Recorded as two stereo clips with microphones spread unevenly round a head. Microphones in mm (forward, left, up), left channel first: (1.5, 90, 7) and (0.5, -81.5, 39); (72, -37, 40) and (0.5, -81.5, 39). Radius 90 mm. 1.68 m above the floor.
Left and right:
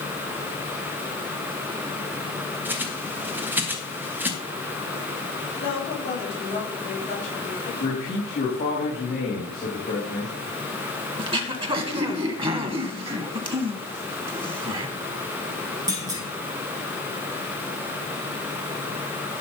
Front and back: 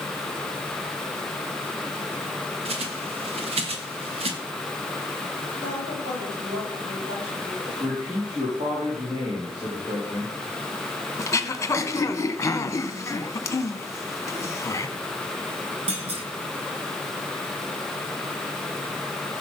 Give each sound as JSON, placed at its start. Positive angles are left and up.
{"t": 2.6, "sound": "a bird", "azimuth_deg": -165, "distance_m": 1.5}
{"t": 5.6, "sound": "a woman speaking", "azimuth_deg": 150, "distance_m": 8.5}
{"t": 7.8, "sound": "a man speaking", "azimuth_deg": 150, "distance_m": 4.0}
{"t": 11.2, "sound": "throat clearing", "azimuth_deg": -30, "distance_m": 1.5}
{"t": 15.9, "sound": "a clunk", "azimuth_deg": -160, "distance_m": 3.5}